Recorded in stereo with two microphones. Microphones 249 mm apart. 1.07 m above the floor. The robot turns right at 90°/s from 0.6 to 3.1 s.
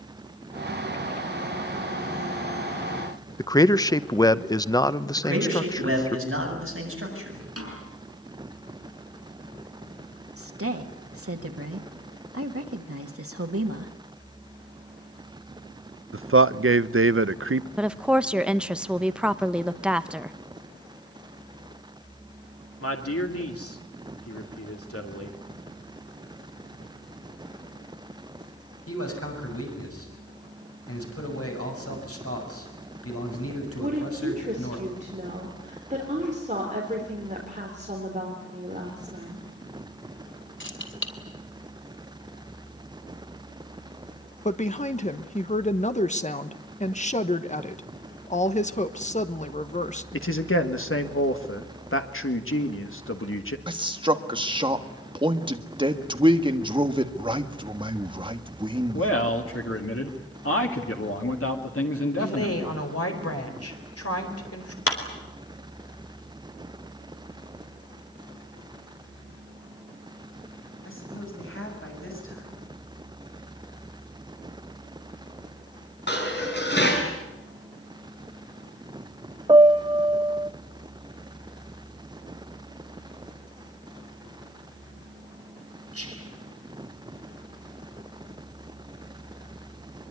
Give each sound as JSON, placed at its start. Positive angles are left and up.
{"t": 3.4, "sound": "a man speaking", "side_deg": 15, "distance_m": 0.7}
{"t": 5.2, "sound": "a man speaking", "side_deg": -60, "distance_m": 8.0}
{"t": 7.6, "sound": "a snare drum", "side_deg": -80, "distance_m": 6.5}
{"t": 10.4, "sound": "a woman speaking", "side_deg": -70, "distance_m": 1.5}
{"t": 16.1, "sound": "a man speaking", "side_deg": -60, "distance_m": 0.6}
{"t": 17.8, "sound": "a woman speaking", "side_deg": -5, "distance_m": 0.8}
{"t": 22.8, "sound": "a man speaking", "side_deg": 75, "distance_m": 2.5}
{"t": 28.9, "sound": "a man speaking", "side_deg": 75, "distance_m": 7.0}
{"t": 33.8, "sound": "a woman speaking", "side_deg": -30, "distance_m": 3.5}
{"t": 40.6, "sound": "keys jangling", "side_deg": 55, "distance_m": 2.5}
{"t": 44.5, "sound": "a woman speaking", "side_deg": 30, "distance_m": 1.2}
{"t": 50.1, "sound": "a man speaking", "side_deg": 60, "distance_m": 1.7}
{"t": 53.7, "sound": "a man speaking", "side_deg": -20, "distance_m": 1.5}
{"t": 58.9, "sound": "a man speaking", "side_deg": 70, "distance_m": 2.0}
{"t": 62.2, "sound": "a woman speaking", "side_deg": 85, "distance_m": 4.5}
{"t": 64.9, "sound": "a clap", "side_deg": 65, "distance_m": 3.5}
{"t": 70.8, "sound": "a woman speaking", "side_deg": 60, "distance_m": 8.0}
{"t": 76.1, "sound": "dishes clattering", "side_deg": 50, "distance_m": 6.0}
{"t": 79.5, "sound": "a piano", "side_deg": -20, "distance_m": 0.7}
{"t": 85.9, "sound": "whispering", "side_deg": -75, "distance_m": 7.0}